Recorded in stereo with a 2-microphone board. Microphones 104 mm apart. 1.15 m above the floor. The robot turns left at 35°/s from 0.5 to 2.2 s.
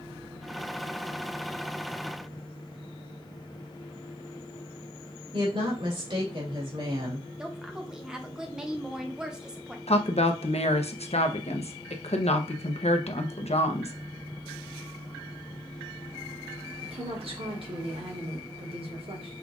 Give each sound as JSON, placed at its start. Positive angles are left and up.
{"t": 5.3, "sound": "a woman speaking", "side_deg": -50, "distance_m": 2.0}
{"t": 7.4, "sound": "a woman speaking", "side_deg": -5, "distance_m": 1.1}
{"t": 9.9, "sound": "a woman speaking", "side_deg": 85, "distance_m": 0.8}
{"t": 16.8, "sound": "a woman speaking", "side_deg": -65, "distance_m": 1.7}